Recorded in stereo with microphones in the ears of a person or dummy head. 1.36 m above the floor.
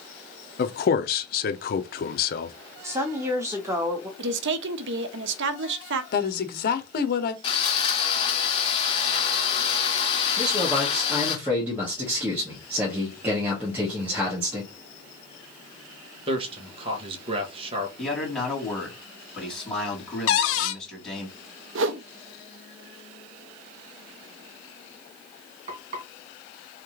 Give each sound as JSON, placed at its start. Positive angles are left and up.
{"t": 0.6, "sound": "a man speaking", "side_deg": 45, "distance_m": 0.5}
{"t": 2.8, "sound": "a woman speaking", "side_deg": -15, "distance_m": 0.6}
{"t": 4.2, "sound": "a woman speaking", "side_deg": -75, "distance_m": 0.8}
{"t": 6.1, "sound": "a woman speaking", "side_deg": 55, "distance_m": 1.1}
{"t": 7.4, "sound": "sawing", "side_deg": 30, "distance_m": 1.8}
{"t": 10.4, "sound": "a man speaking", "side_deg": -10, "distance_m": 1.9}
{"t": 16.3, "sound": "a man speaking", "side_deg": -35, "distance_m": 1.4}
{"t": 18.0, "sound": "a man speaking", "side_deg": 5, "distance_m": 3.0}
{"t": 20.3, "sound": "a cupboard door", "side_deg": 80, "distance_m": 0.6}
{"t": 21.8, "sound": "a whoosh", "side_deg": -75, "distance_m": 0.5}
{"t": 25.7, "sound": "frying", "side_deg": -50, "distance_m": 2.0}